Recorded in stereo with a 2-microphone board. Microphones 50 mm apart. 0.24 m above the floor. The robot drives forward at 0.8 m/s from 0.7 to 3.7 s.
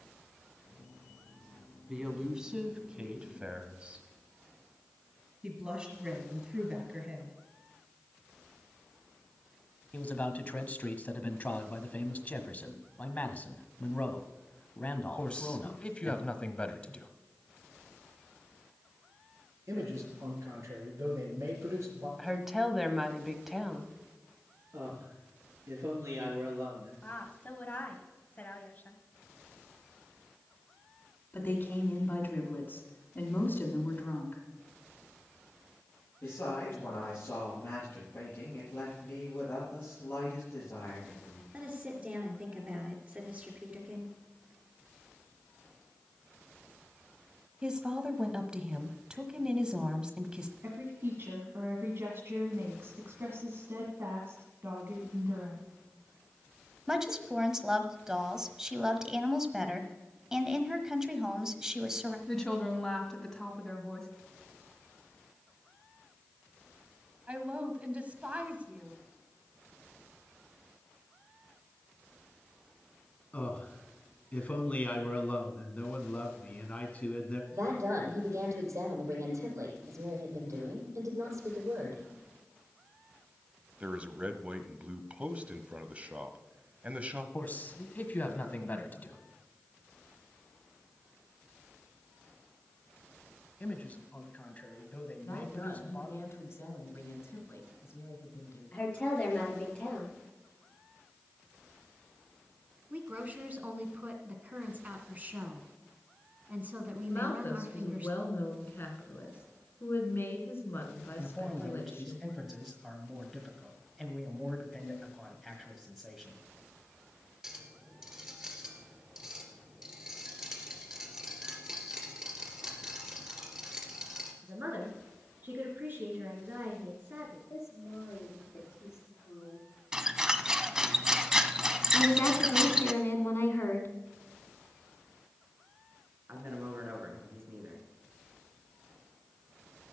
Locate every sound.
1.9 s a woman speaking: 15° right (ahead or behind), 2 m; by 4.1 s 25° right (ahead or behind), 1.3 m
5.4 s a woman speaking: 25° right (ahead or behind), 3.5 m
9.9 s a man speaking: 35° left (ahead or behind), 1.2 m
15.2 s a man speaking: 25° left (ahead or behind), 1.0 m
19.7 s a man speaking: 75° right (ahead or behind), 5 m
22.2 s a woman speaking: 5° right (ahead or behind), 1.2 m
24.7 s a man speaking: 65° right (ahead or behind), 4.5 m
27.0 s a woman speaking: 30° left (ahead or behind), 1.5 m
31.3 s a woman speaking: 35° left (ahead or behind), 2 m
36.2 s a man speaking: 50° left (ahead or behind), 6.5 m
41.5 s a woman speaking: 35° right (ahead or behind), 3.5 m
47.6 s a woman speaking: 20° right (ahead or behind), 1.1 m
50.6 s a woman speaking: 55° right (ahead or behind), 2 m
56.9 s a woman speaking: 10° right (ahead or behind), 1.2 m
62.3 s a woman speaking: 5° right (ahead or behind), 2 m
67.3 s a woman speaking: 30° right (ahead or behind), 1.6 m
73.3 s a man speaking: 30° left (ahead or behind), 2 m
77.5 s a woman speaking: 80° right, 6 m
83.8 s a man speaking: 25° right (ahead or behind), 1.0 m
87.3 s a man speaking: 35° left (ahead or behind), 1.4 m
93.6 s a man speaking: 30° left (ahead or behind), 1.5 m
95.2 s a woman speaking: 55° left (ahead or behind), 3 m
98.7 s a woman speaking: 30° left (ahead or behind), 5.5 m
102.9 s a woman speaking: 35° right (ahead or behind), 2 m
107.1 s a woman speaking: 50° left (ahead or behind), 2.5 m
111.2 s a man speaking: 5° right (ahead or behind), 1.7 m
117.4 s a clink: 15° right (ahead or behind), 2.5 m
124.4 s a woman speaking: 40° right (ahead or behind), 3 m
127.5 s a woman speaking: 60° left (ahead or behind), 5 m
129.9 s a squeak: 15° right (ahead or behind), 0.6 m
131.9 s a woman speaking: 50° left (ahead or behind), 1.9 m
136.3 s a man speaking: 50° right (ahead or behind), 3.5 m